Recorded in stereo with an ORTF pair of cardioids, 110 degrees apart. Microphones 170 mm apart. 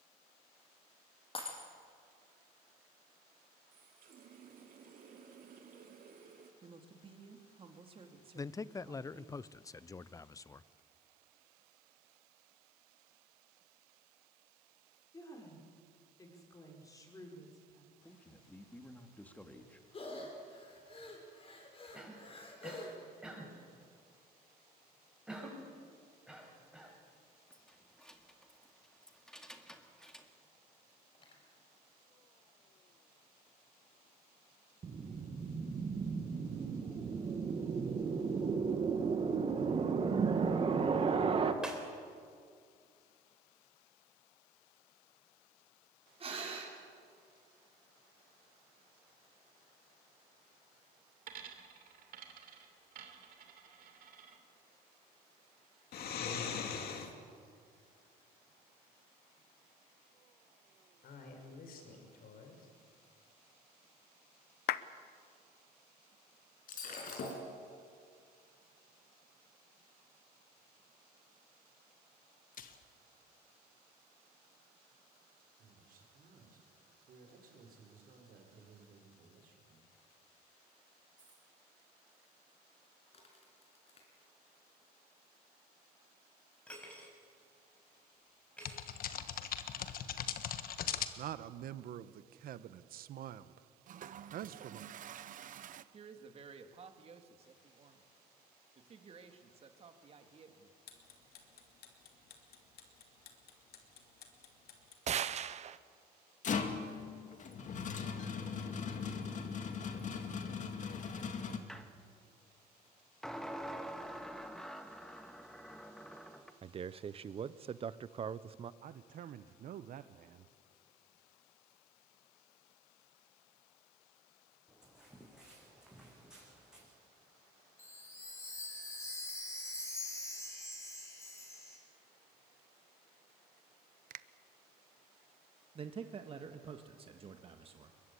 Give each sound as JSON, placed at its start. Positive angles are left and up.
{"t": 1.4, "sound": "breaking glass", "azimuth_deg": 35, "distance_m": 6.5}
{"t": 3.7, "sound": "a running tap", "azimuth_deg": -60, "distance_m": 2.0}
{"t": 6.6, "sound": "a woman speaking", "azimuth_deg": -30, "distance_m": 3.0}
{"t": 8.3, "sound": "a man speaking", "azimuth_deg": 20, "distance_m": 0.6}
{"t": 15.1, "sound": "a woman speaking", "azimuth_deg": 20, "distance_m": 5.5}
{"t": 18.1, "sound": "a man speaking", "azimuth_deg": 10, "distance_m": 2.5}
{"t": 19.9, "sound": "breathing", "azimuth_deg": 35, "distance_m": 6.0}
{"t": 21.9, "sound": "a cough", "azimuth_deg": -5, "distance_m": 7.0}
{"t": 27.5, "sound": "keys jangling", "azimuth_deg": 5, "distance_m": 2.0}
{"t": 31.1, "sound": "cutlery clinking", "azimuth_deg": 30, "distance_m": 4.5}
{"t": 34.8, "sound": "a whoosh", "azimuth_deg": -30, "distance_m": 1.8}
{"t": 41.6, "sound": "breaking glass", "azimuth_deg": -5, "distance_m": 3.5}
{"t": 46.2, "sound": "breathing", "azimuth_deg": -35, "distance_m": 5.0}
{"t": 51.3, "sound": "a dropped coin", "azimuth_deg": -60, "distance_m": 2.5}
{"t": 55.9, "sound": "snoring", "azimuth_deg": 65, "distance_m": 2.5}
{"t": 61.0, "sound": "a man speaking", "azimuth_deg": 65, "distance_m": 5.5}
{"t": 64.7, "sound": "a clap", "azimuth_deg": 70, "distance_m": 0.8}
{"t": 66.7, "sound": "breaking glass", "azimuth_deg": 60, "distance_m": 5.5}
{"t": 72.5, "sound": "a splash", "azimuth_deg": 55, "distance_m": 1.8}
{"t": 75.6, "sound": "a man speaking", "azimuth_deg": -55, "distance_m": 4.5}
{"t": 81.2, "sound": "a dropped coin", "azimuth_deg": -20, "distance_m": 7.0}
{"t": 83.1, "sound": "a crack", "azimuth_deg": 40, "distance_m": 5.0}
{"t": 86.7, "sound": "cutlery clinking", "azimuth_deg": 10, "distance_m": 5.5}
{"t": 88.7, "sound": "typing on a keyboard", "azimuth_deg": 60, "distance_m": 1.4}
{"t": 91.2, "sound": "a man speaking", "azimuth_deg": -65, "distance_m": 1.0}
{"t": 93.9, "sound": "a toilet flushing", "azimuth_deg": -50, "distance_m": 1.0}
{"t": 95.9, "sound": "a woman speaking", "azimuth_deg": -35, "distance_m": 2.5}
{"t": 100.9, "sound": "ticking", "azimuth_deg": 65, "distance_m": 3.0}
{"t": 105.1, "sound": "a gunshot", "azimuth_deg": -40, "distance_m": 0.8}
{"t": 106.4, "sound": "a rattle", "azimuth_deg": 50, "distance_m": 2.0}
{"t": 111.7, "sound": "a squeak", "azimuth_deg": 5, "distance_m": 1.5}
{"t": 116.6, "sound": "a man speaking", "azimuth_deg": -35, "distance_m": 0.8}
{"t": 118.8, "sound": "a man speaking", "azimuth_deg": -55, "distance_m": 0.8}
{"t": 124.7, "sound": "footsteps", "azimuth_deg": -5, "distance_m": 6.5}
{"t": 127.8, "sound": "a chime", "azimuth_deg": 15, "distance_m": 5.0}
{"t": 134.1, "sound": "a finger snap", "azimuth_deg": -55, "distance_m": 0.7}
{"t": 135.8, "sound": "a man speaking", "azimuth_deg": -35, "distance_m": 1.5}